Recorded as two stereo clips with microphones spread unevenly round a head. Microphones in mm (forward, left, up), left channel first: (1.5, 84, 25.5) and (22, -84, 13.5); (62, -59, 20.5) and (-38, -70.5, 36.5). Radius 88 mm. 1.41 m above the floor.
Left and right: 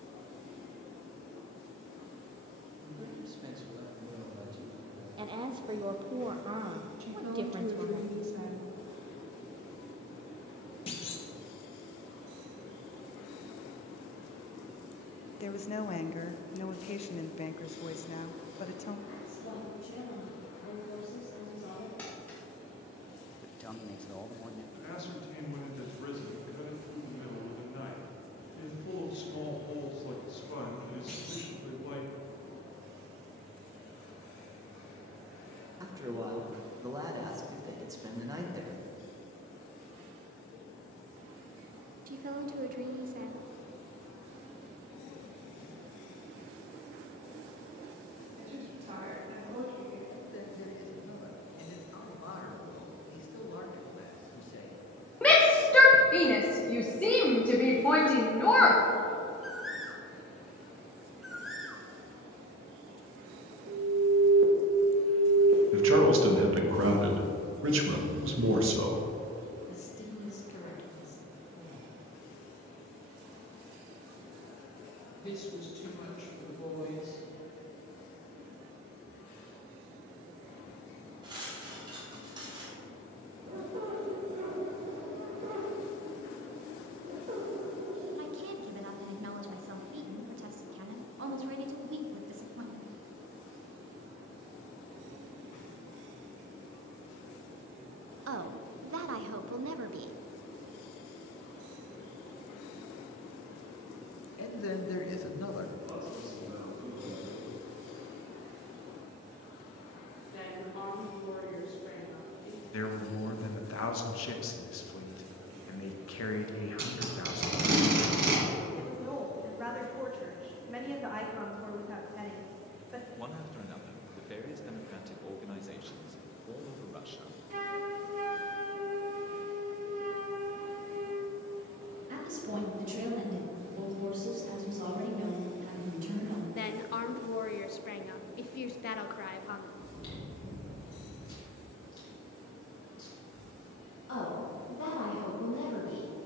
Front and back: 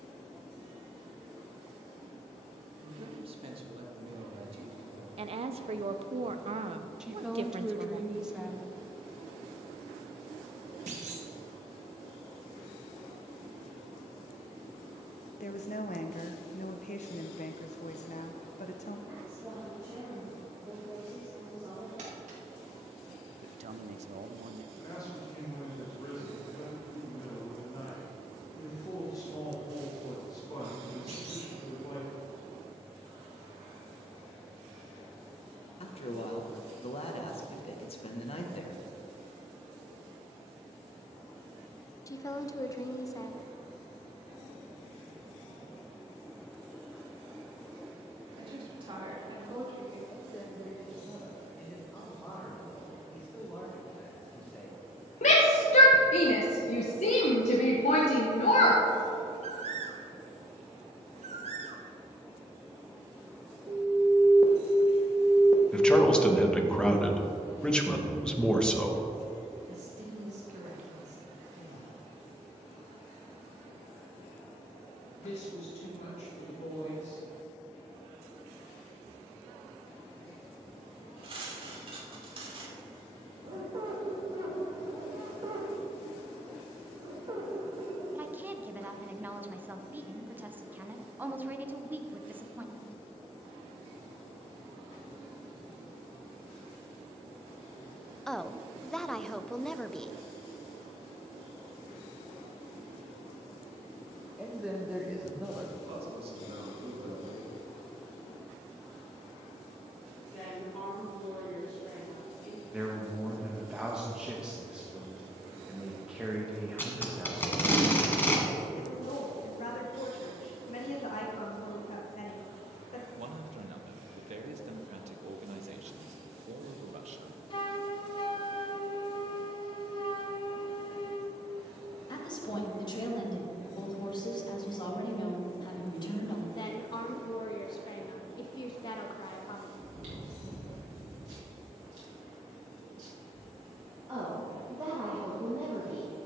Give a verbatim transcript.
And as for your poor arm, what difference will that make? There was no anger, no occasion in Banker's voice now, but a tone. Tell me what's all the one. I ascertain when it has risen within the middle of the night, in full small holes like the sponge, it is sufficiently white. After a while, the lad asked if they could spend the night there. She fell into a dream, he said. Mister Venus, you seem to be pointing north. If Charleston had been crowded, Richmond was more so. This was too much for the boys. But I can't give it up and acknowledge myself beaten, protested Kenneth, almost ready to weep with disappointment. Oh, that I hope will never be. And then there is another. Let's listen now. Then armed warriors sprang up. There were more than a thousand ships in this fleet, and they carried eight hundred thousand. It was old, rather poor church. Many of the icons were without pennies, but one after another, the various democratic organizations all over Russia. At this point, the trail ended. Both horses, as was already known, having returned home. Then armed warriors sprang up. A fierce battle cry followed. Oh, that I hope will never be.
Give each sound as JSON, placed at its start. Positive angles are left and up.
{"t": 2.8, "sound": "a man speaking", "azimuth_deg": -150, "distance_m": 1.2}
{"t": 5.2, "sound": "a woman speaking", "azimuth_deg": -150, "distance_m": 0.7}
{"t": 7.0, "sound": "a woman speaking", "azimuth_deg": -95, "distance_m": 1.5}
{"t": 10.9, "sound": "a clunk", "azimuth_deg": 155, "distance_m": 1.1}
{"t": 15.4, "sound": "a woman speaking", "azimuth_deg": 50, "distance_m": 0.5}
{"t": 19.1, "sound": "a woman speaking", "azimuth_deg": 120, "distance_m": 1.9}
{"t": 22.0, "sound": "crumpling", "azimuth_deg": 180, "distance_m": 2.0}
{"t": 23.4, "sound": "a man speaking", "azimuth_deg": -175, "distance_m": 0.6}
{"t": 24.7, "sound": "a man speaking", "azimuth_deg": 75, "distance_m": 1.7}
{"t": 31.1, "sound": "a clunk", "azimuth_deg": -175, "distance_m": 3.5}
{"t": 35.8, "sound": "a man speaking", "azimuth_deg": -15, "distance_m": 1.5}
{"t": 42.1, "sound": "a woman speaking", "azimuth_deg": -45, "distance_m": 0.9}
{"t": 48.4, "sound": "a woman speaking", "azimuth_deg": -135, "distance_m": 2.5}
{"t": 50.1, "sound": "a man speaking", "azimuth_deg": 85, "distance_m": 1.8}
{"t": 55.2, "sound": "a shout", "azimuth_deg": 15, "distance_m": 0.9}
{"t": 59.4, "sound": "a bird", "azimuth_deg": -170, "distance_m": 0.9}
{"t": 63.7, "sound": "an alarm", "azimuth_deg": -120, "distance_m": 1.4}
{"t": 65.7, "sound": "a man speaking", "azimuth_deg": -75, "distance_m": 1.6}
{"t": 69.7, "sound": "a woman speaking", "azimuth_deg": 150, "distance_m": 1.8}
{"t": 75.2, "sound": "a woman speaking", "azimuth_deg": 40, "distance_m": 2.5}
{"t": 81.2, "sound": "cutlery clinking", "azimuth_deg": -150, "distance_m": 2.5}
{"t": 83.5, "sound": "a squeak", "azimuth_deg": -135, "distance_m": 2.5}
{"t": 88.1, "sound": "a woman speaking", "azimuth_deg": -100, "distance_m": 1.2}
{"t": 98.3, "sound": "a woman speaking", "azimuth_deg": -80, "distance_m": 0.6}
{"t": 104.4, "sound": "a man speaking", "azimuth_deg": 100, "distance_m": 1.0}
{"t": 105.8, "sound": "a man speaking", "azimuth_deg": -150, "distance_m": 2.0}
{"t": 110.3, "sound": "a woman speaking", "azimuth_deg": 90, "distance_m": 3.5}
{"t": 112.7, "sound": "a man speaking", "azimuth_deg": 105, "distance_m": 1.1}
{"t": 116.8, "sound": "tape being pulled", "azimuth_deg": -70, "distance_m": 1.9}
{"t": 118.7, "sound": "a woman speaking", "azimuth_deg": 0, "distance_m": 1.0}
{"t": 123.2, "sound": "a man speaking", "azimuth_deg": -170, "distance_m": 0.9}
{"t": 127.5, "sound": "a flute", "azimuth_deg": -35, "distance_m": 0.9}
{"t": 132.1, "sound": "a woman speaking", "azimuth_deg": -40, "distance_m": 2.0}
{"t": 136.6, "sound": "a woman speaking", "azimuth_deg": 60, "distance_m": 0.6}
{"t": 139.8, "sound": "chewing", "azimuth_deg": 160, "distance_m": 4.0}
{"t": 144.1, "sound": "a woman speaking", "azimuth_deg": 115, "distance_m": 1.5}